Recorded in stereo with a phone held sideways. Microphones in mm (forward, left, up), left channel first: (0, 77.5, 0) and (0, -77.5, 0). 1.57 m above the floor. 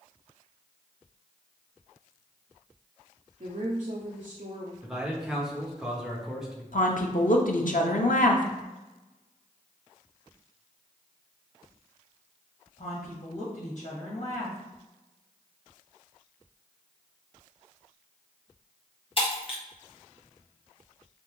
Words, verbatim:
The rooms over the store were divided counsels caused our course to... Pond people looked at each other and laughed. Pond people looked at each other and laughed.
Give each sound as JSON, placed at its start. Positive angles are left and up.
{"t": 3.4, "sound": "a woman speaking", "side_deg": -60, "distance_m": 0.6}
{"t": 4.8, "sound": "a man speaking", "side_deg": -5, "distance_m": 1.1}
{"t": 6.7, "sound": "a woman speaking", "side_deg": 65, "distance_m": 0.7}
{"t": 12.8, "sound": "a woman speaking", "side_deg": 55, "distance_m": 1.8}
{"t": 19.2, "sound": "breaking glass", "side_deg": 40, "distance_m": 1.2}